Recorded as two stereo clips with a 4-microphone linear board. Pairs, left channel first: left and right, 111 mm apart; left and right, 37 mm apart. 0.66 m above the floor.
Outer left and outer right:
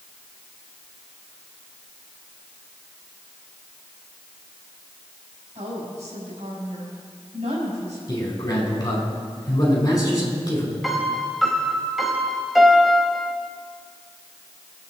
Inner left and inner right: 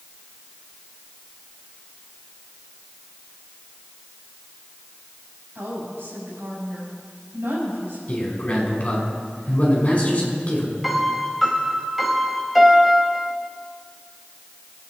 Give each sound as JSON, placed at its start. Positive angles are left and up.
{"t": 5.5, "sound": "a woman speaking", "side_deg": -75, "distance_m": 4.5}
{"t": 8.1, "sound": "a man speaking", "side_deg": 35, "distance_m": 5.0}
{"t": 10.8, "sound": "a piano", "side_deg": 0, "distance_m": 1.3}